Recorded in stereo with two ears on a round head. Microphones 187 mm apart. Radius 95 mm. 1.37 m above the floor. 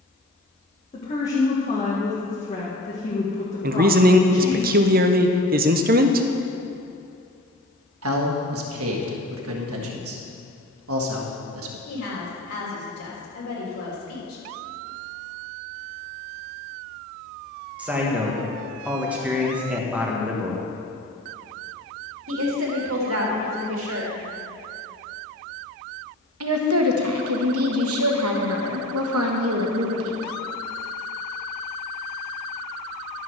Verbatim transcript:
The Persian replied with the threat that he would put the and reasoning is peculiarly his instrument? Hell is paved with good intentions. Also, this one. He has, as you suggest, a ready flow of speech. Side note, all experience and parang liberal. He instantly pulled it out as if reassured. And your third attack, if indeed you should have another, will find you at liberty.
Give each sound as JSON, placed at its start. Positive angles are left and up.
{"t": 0.9, "sound": "a woman speaking", "side_deg": 30, "distance_m": 1.5}
{"t": 3.6, "sound": "a man speaking", "side_deg": -45, "distance_m": 0.7}
{"t": 8.0, "sound": "a man speaking", "side_deg": -80, "distance_m": 1.6}
{"t": 11.9, "sound": "a woman speaking", "side_deg": 70, "distance_m": 3.5}
{"t": 17.8, "sound": "a man speaking", "side_deg": -5, "distance_m": 1.5}
{"t": 22.3, "sound": "a woman speaking", "side_deg": -75, "distance_m": 2.0}
{"t": 26.4, "sound": "a woman speaking", "side_deg": -70, "distance_m": 1.4}